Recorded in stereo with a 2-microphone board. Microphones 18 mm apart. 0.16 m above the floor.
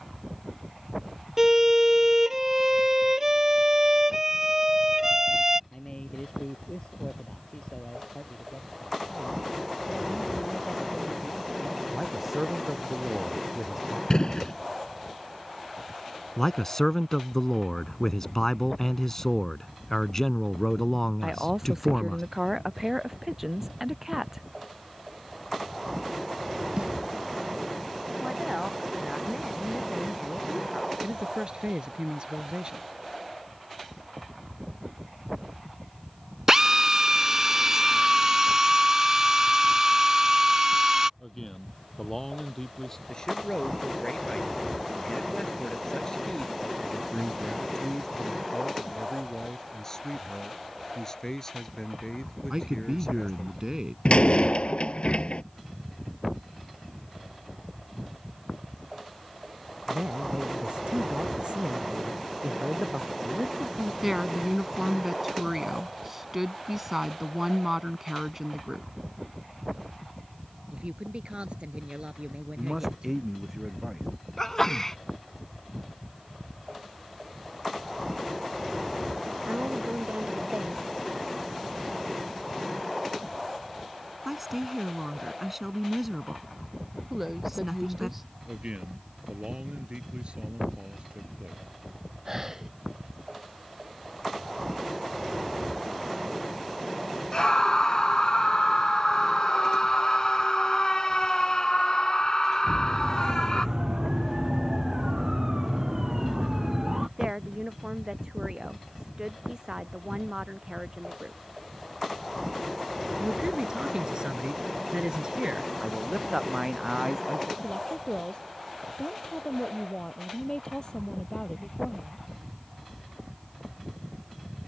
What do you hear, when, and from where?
1.4 s a violin: 30° right (ahead or behind)
5.7 s a man speaking: 55° left (ahead or behind)
11.9 s a man speaking: 15° right (ahead or behind)
14.1 s a gunshot: 40° left (ahead or behind)
16.4 s a man speaking: 25° left (ahead or behind)
21.2 s a woman speaking: 10° right (ahead or behind)
26.8 s a snare drum: 45° right (ahead or behind)
28.2 s a woman speaking: 5° right (ahead or behind)
31.0 s a man speaking: 50° right (ahead or behind)
36.5 s a drill: 30° right (ahead or behind)
41.2 s a man speaking: 25° left (ahead or behind)
43.1 s a man speaking: 30° left (ahead or behind)
46.8 s a man speaking: 20° left (ahead or behind)
52.5 s a man speaking: 30° right (ahead or behind)
54.0 s a door slam: 65° left (ahead or behind)
59.9 s a man speaking: 50° right (ahead or behind)
64.0 s a woman speaking: 15° right (ahead or behind)
70.7 s a woman speaking: 60° right (ahead or behind)
72.6 s a man speaking: 15° right (ahead or behind)
74.4 s a sneeze: 20° left (ahead or behind)
79.5 s a woman speaking: 85° right
84.2 s a woman speaking: 15° right (ahead or behind)
87.1 s a woman speaking: 5° right (ahead or behind)
88.5 s a man speaking: 60° right (ahead or behind)
92.2 s whispering: 20° right (ahead or behind)
97.3 s a scream: 35° left (ahead or behind)
102.7 s a siren: 40° right (ahead or behind); by 107.1 s 30° right (ahead or behind)
107.2 s a woman speaking: 40° right (ahead or behind)
113.2 s a man speaking: 40° right (ahead or behind)
115.8 s a man speaking: 15° right (ahead or behind)
117.6 s a woman speaking: 40° left (ahead or behind)